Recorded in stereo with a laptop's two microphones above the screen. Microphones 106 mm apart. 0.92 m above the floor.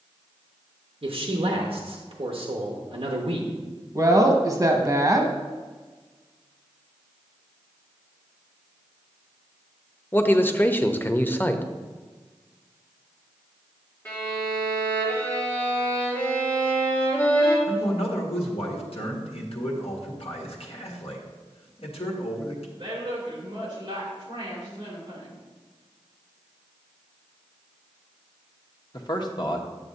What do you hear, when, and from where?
1.0 s a man speaking: 60° right (ahead or behind), 1.0 m
4.0 s a woman speaking: 30° right (ahead or behind), 1.0 m
10.1 s a man speaking: 20° left (ahead or behind), 0.8 m
14.1 s a violin: 20° left (ahead or behind), 1.6 m
17.7 s a man speaking: 70° left (ahead or behind), 1.6 m
22.8 s a woman speaking: 45° right (ahead or behind), 2.5 m
28.9 s a man speaking: 45° left (ahead or behind), 1.0 m